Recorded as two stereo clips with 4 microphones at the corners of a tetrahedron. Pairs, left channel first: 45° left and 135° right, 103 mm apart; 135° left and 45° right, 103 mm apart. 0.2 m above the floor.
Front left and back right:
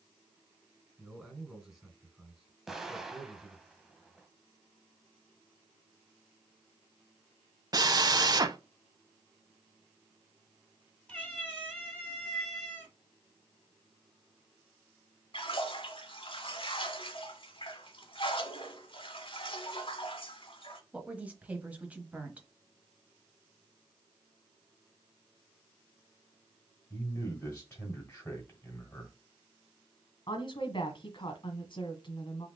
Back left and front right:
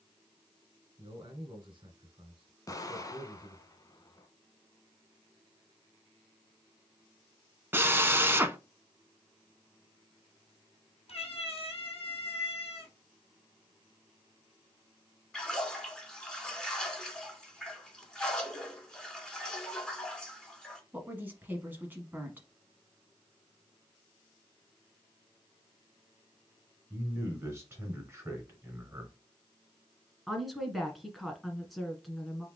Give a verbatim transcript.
No animals are sacrificed. What good is it? What were these papers which you burnt? He knew this tender trait in her. On his way back, he caught unobserved another moth.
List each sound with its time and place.
1.0 s a man speaking: 55° right, 2 m
2.7 s an explosion: 140° left, 0.7 m
7.7 s a drill: 100° right, 0.5 m
11.1 s a cat meowing: 125° left, 2 m
15.3 s a splash: 55° left, 1.0 m
20.9 s a woman speaking: 85° right, 1.0 m
26.9 s a man speaking: 5° right, 1.5 m
30.3 s a woman speaking: 45° left, 1.4 m